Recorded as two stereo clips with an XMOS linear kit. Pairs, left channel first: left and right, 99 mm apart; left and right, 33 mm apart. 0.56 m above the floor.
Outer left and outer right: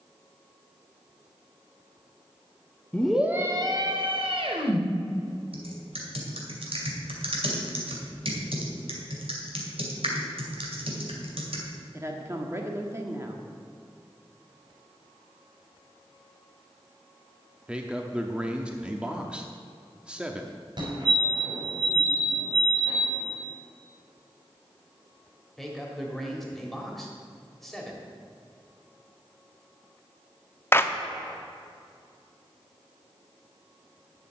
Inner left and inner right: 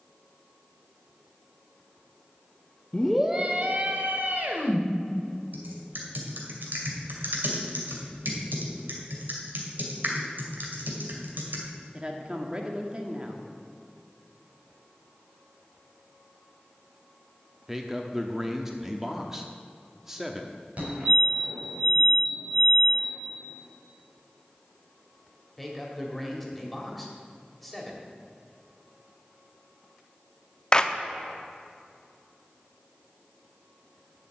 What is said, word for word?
It had become a regular thing now. Take up the grains in a box. Seven. Take up the grains in a box. Seven.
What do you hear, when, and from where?
2.9 s a scream: 15° left (ahead or behind), 0.9 m; by 4.8 s 70° right (ahead or behind), 2.5 m
5.5 s typing on a keyboard: 70° right (ahead or behind), 2 m
11.9 s a woman speaking: 25° right (ahead or behind), 1.2 m
17.7 s a man speaking: 10° right (ahead or behind), 0.8 m
20.8 s a fire alarm: 45° right (ahead or behind), 4.5 m
25.6 s a man speaking: 5° left (ahead or behind), 1.9 m
30.7 s a clap: 25° left (ahead or behind), 0.6 m